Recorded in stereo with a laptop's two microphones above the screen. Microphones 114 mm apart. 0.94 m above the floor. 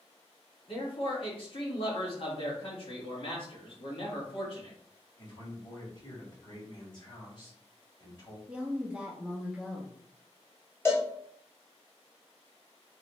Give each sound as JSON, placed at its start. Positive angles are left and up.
{"t": 0.7, "sound": "a man speaking", "side_deg": 50, "distance_m": 1.6}
{"t": 5.2, "sound": "a man speaking", "side_deg": 40, "distance_m": 1.9}
{"t": 8.5, "sound": "a woman speaking", "side_deg": -10, "distance_m": 0.8}
{"t": 10.8, "sound": "a cowbell", "side_deg": 20, "distance_m": 1.1}